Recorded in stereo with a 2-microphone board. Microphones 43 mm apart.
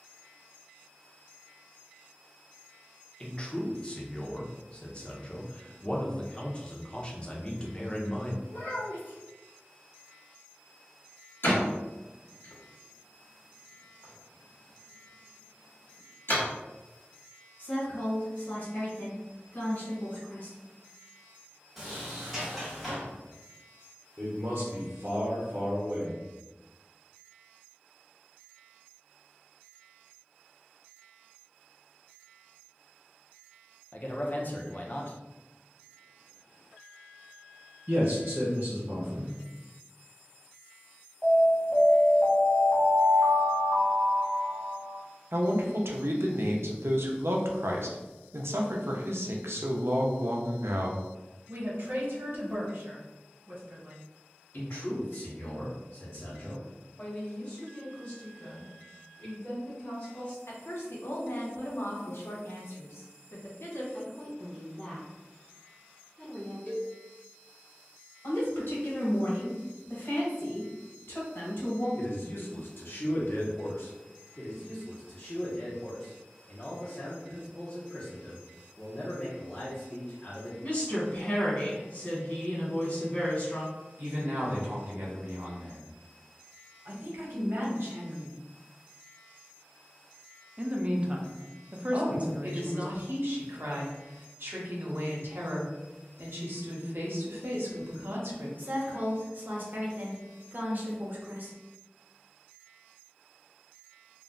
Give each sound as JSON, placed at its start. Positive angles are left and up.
{"t": 3.2, "sound": "a man speaking", "side_deg": 25, "distance_m": 0.6}
{"t": 8.5, "sound": "a child speaking", "side_deg": 80, "distance_m": 1.1}
{"t": 11.4, "sound": "a door slam", "side_deg": 60, "distance_m": 1.2}
{"t": 17.6, "sound": "a woman speaking", "side_deg": 45, "distance_m": 1.3}
{"t": 21.8, "sound": "a sliding door", "side_deg": -5, "distance_m": 1.0}
{"t": 24.2, "sound": "a man speaking", "side_deg": -50, "distance_m": 0.8}
{"t": 33.9, "sound": "a man speaking", "side_deg": 45, "distance_m": 0.5}
{"t": 37.9, "sound": "a man speaking", "side_deg": -45, "distance_m": 1.1}
{"t": 41.2, "sound": "an alarm", "side_deg": 30, "distance_m": 1.2}
{"t": 45.3, "sound": "a man speaking", "side_deg": -75, "distance_m": 0.5}
{"t": 51.5, "sound": "a woman speaking", "side_deg": -55, "distance_m": 1.0}
{"t": 54.5, "sound": "a man speaking", "side_deg": 65, "distance_m": 1.2}
{"t": 57.0, "sound": "a woman speaking", "side_deg": 40, "distance_m": 1.1}
{"t": 60.5, "sound": "a woman speaking", "side_deg": 75, "distance_m": 0.9}
{"t": 63.9, "sound": "a woman speaking", "side_deg": 25, "distance_m": 0.7}
{"t": 66.7, "sound": "a cowbell", "side_deg": 40, "distance_m": 1.1}
{"t": 68.2, "sound": "a woman speaking", "side_deg": 65, "distance_m": 1.3}
{"t": 72.0, "sound": "a man speaking", "side_deg": 60, "distance_m": 0.8}
{"t": 74.4, "sound": "a man speaking", "side_deg": 30, "distance_m": 0.6}
{"t": 80.6, "sound": "a woman speaking", "side_deg": 35, "distance_m": 1.2}
{"t": 84.0, "sound": "a man speaking", "side_deg": -55, "distance_m": 0.8}
{"t": 86.8, "sound": "a woman speaking", "side_deg": -60, "distance_m": 0.9}
{"t": 90.6, "sound": "a woman speaking", "side_deg": -30, "distance_m": 0.5}
{"t": 91.9, "sound": "a woman speaking", "side_deg": -60, "distance_m": 0.8}
{"t": 98.6, "sound": "a woman speaking", "side_deg": -45, "distance_m": 0.8}